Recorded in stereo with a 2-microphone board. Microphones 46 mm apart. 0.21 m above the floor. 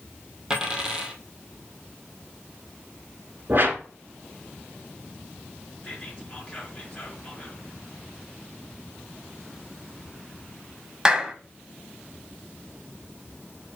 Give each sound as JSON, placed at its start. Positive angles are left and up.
{"t": 0.5, "sound": "a dropped coin", "side_deg": -20, "distance_m": 1.4}
{"t": 3.5, "sound": "a whoosh", "side_deg": -45, "distance_m": 2.0}
{"t": 5.8, "sound": "whispering", "side_deg": 25, "distance_m": 3.5}
{"t": 11.1, "sound": "a clap", "side_deg": -15, "distance_m": 0.9}